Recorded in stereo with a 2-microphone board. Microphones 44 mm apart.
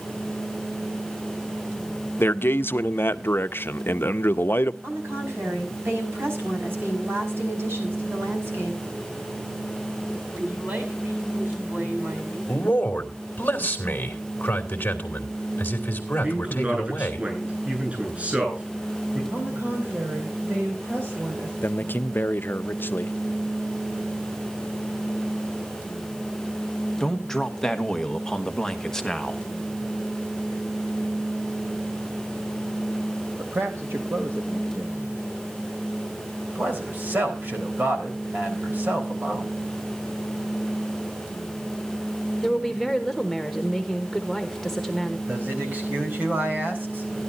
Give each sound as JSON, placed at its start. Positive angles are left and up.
{"t": 2.2, "sound": "a man speaking", "side_deg": 55, "distance_m": 0.6}
{"t": 4.8, "sound": "a woman speaking", "side_deg": -65, "distance_m": 5.5}
{"t": 10.3, "sound": "a man speaking", "side_deg": -40, "distance_m": 7.5}
{"t": 12.5, "sound": "a man speaking", "side_deg": 40, "distance_m": 2.5}
{"t": 16.2, "sound": "a man speaking", "side_deg": -35, "distance_m": 10.0}
{"t": 19.3, "sound": "a woman speaking", "side_deg": -70, "distance_m": 5.5}
{"t": 21.6, "sound": "a man speaking", "side_deg": 50, "distance_m": 0.5}
{"t": 27.0, "sound": "a man speaking", "side_deg": 10, "distance_m": 1.2}
{"t": 33.4, "sound": "a man speaking", "side_deg": -60, "distance_m": 1.3}
{"t": 36.5, "sound": "a man speaking", "side_deg": -50, "distance_m": 4.0}
{"t": 42.4, "sound": "a woman speaking", "side_deg": 0, "distance_m": 1.0}
{"t": 45.3, "sound": "a man speaking", "side_deg": -45, "distance_m": 4.0}